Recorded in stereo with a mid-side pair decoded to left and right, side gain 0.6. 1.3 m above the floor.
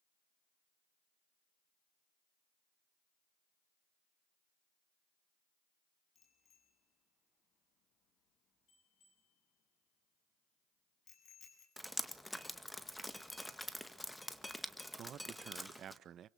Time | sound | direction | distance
6.2 | a bicycle bell | 45° left | 8.5 m
11.8 | dripping | 5° left | 1.9 m
15.0 | a man speaking | 50° right | 1.0 m